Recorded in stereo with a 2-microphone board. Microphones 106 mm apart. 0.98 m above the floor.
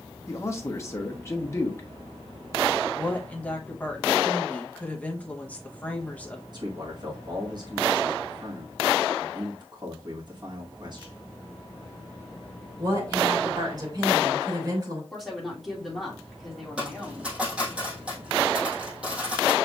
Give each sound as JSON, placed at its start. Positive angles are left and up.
{"t": 0.3, "sound": "a man speaking", "side_deg": 25, "distance_m": 1.1}
{"t": 3.0, "sound": "a woman speaking", "side_deg": 15, "distance_m": 1.1}
{"t": 6.5, "sound": "a man speaking", "side_deg": -45, "distance_m": 1.7}
{"t": 12.8, "sound": "a woman speaking", "side_deg": -35, "distance_m": 3.0}
{"t": 15.1, "sound": "a woman speaking", "side_deg": 0, "distance_m": 2.5}
{"t": 16.8, "sound": "a dropped coin", "side_deg": -10, "distance_m": 3.5}